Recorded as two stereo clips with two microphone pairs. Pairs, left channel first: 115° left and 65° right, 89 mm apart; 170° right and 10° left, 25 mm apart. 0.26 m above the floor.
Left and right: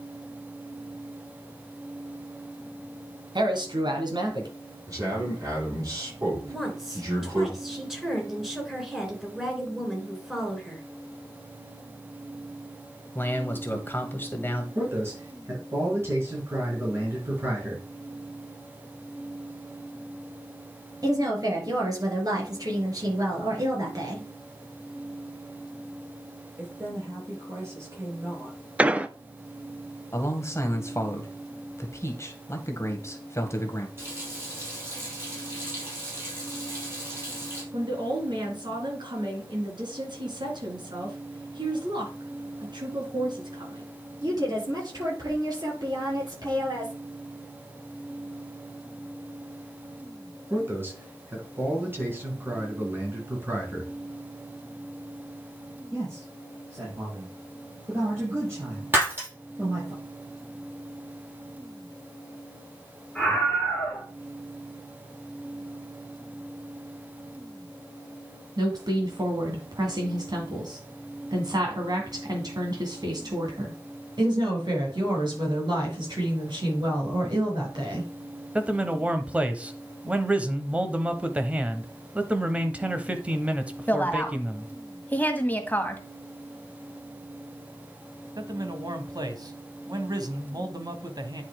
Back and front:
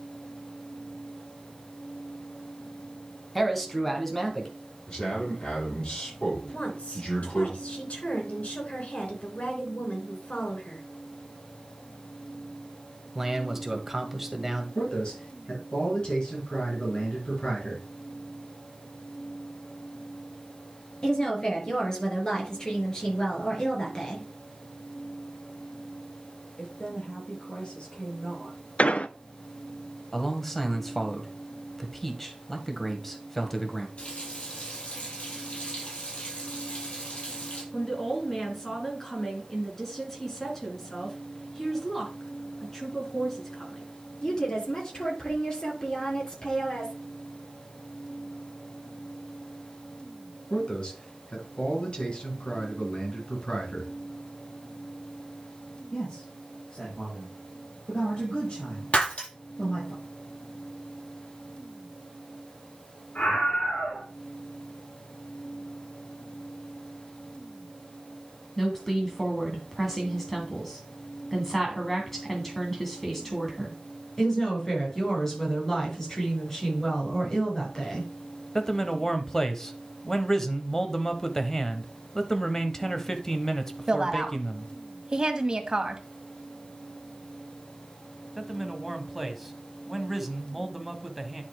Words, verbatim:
Harris drew out his map again. Miss Adam Adams spoke. Once, twice, she turned and shook her head at the ragged woman who followed her. Plan was to accomplish the down. Porthos had all the taste and pride of a landed proprietor. It is no affair of yours whether life is treating the machine well or ill that day. If then a happy crisis came not. A long silence followed. The peach, like the grapes, fell to the ground. When the old man saw them coming in the distance, he said to himself, "Here's luck. A troop of horses coming." You did as much toward putting yourself beyond its pale as... Porthos had all the taste and pride of a landed proprietor. Yes, said Marlene, but thou art a good child. For my father. Note leaned forward, pressing his temples, then sat erect and turned his face toward her. It is no affair of yours whether life is treating the machine well or ill that day. Set them in a warm place. When risen, mold them up with the hand. Let them remain ten or fifteen minutes before baking them. He handed me a card. Set them in a warm place. When risen, mold them up with the hand.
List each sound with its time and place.
3.4 s a man speaking: 85° right, 2.0 m; by 4.5 s 100° right, 2.5 m
4.9 s a man speaking: 115° right, 7 m
6.5 s a woman speaking: 155° right, 3.5 m
13.2 s a man speaking: 80° left, 1.6 m
14.8 s a man speaking: 125° right, 4 m
21.0 s a woman speaking: 115° right, 3.5 m
26.6 s a woman speaking: 125° right, 5 m
28.8 s an explosion: 145° right, 0.5 m
30.1 s a man speaking: 120° left, 1.6 m
34.0 s a running tap: 130° right, 4.5 m
37.7 s a woman speaking: 95° right, 3.5 m
44.2 s a woman speaking: 110° right, 6 m
50.5 s a man speaking: 130° right, 3.5 m
55.9 s a man speaking: 125° right, 5 m
58.9 s breaking glass: 135° right, 4.5 m
63.1 s a scream: 155° right, 3 m
68.6 s a woman speaking: 95° right, 1.8 m
74.2 s a woman speaking: 100° right, 4.5 m
78.5 s a man speaking: 125° right, 1.0 m
83.9 s a woman speaking: 50° left, 1.4 m
88.4 s a man speaking: 75° right, 1.3 m